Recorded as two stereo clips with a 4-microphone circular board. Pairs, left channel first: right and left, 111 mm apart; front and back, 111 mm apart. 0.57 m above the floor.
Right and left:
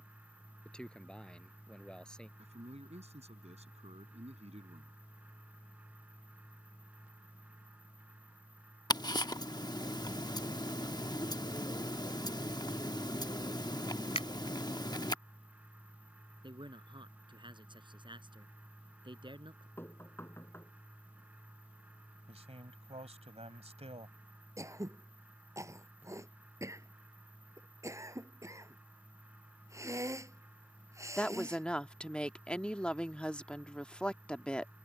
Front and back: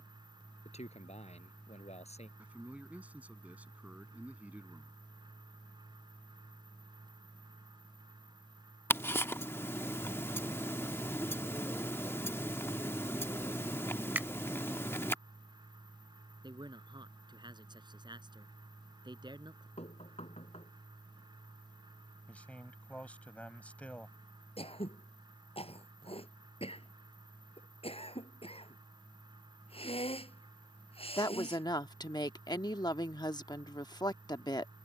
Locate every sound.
0.7 s a man speaking: 10° right
2.4 s a man speaking: 100° left
8.9 s ticking: 60° right
14.2 s a finger snap: 110° right
16.4 s a man speaking: 130° left
19.8 s knocking: 20° right
22.3 s a man speaking: 75° left
24.6 s throat clearing: 25° left
31.2 s a woman speaking: 15° right